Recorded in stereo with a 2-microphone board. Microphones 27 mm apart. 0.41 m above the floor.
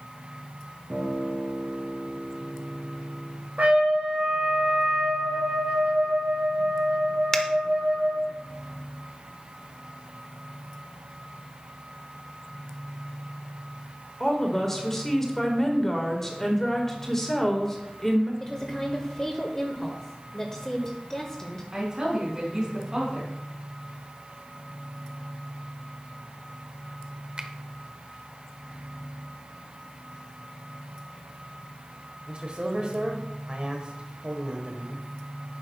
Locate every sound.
0.9 s a guitar: 5° left (ahead or behind), 3.5 m
3.6 s a trumpet: 65° right (ahead or behind), 3.5 m
7.3 s a finger snap: 20° left (ahead or behind), 1.1 m
14.2 s a woman speaking: 15° left (ahead or behind), 1.5 m
18.4 s a woman speaking: 20° left (ahead or behind), 1.1 m
21.7 s a woman speaking: 25° right (ahead or behind), 4.5 m
27.4 s a finger snap: 35° right (ahead or behind), 0.9 m
32.3 s a man speaking: 45° right (ahead or behind), 1.5 m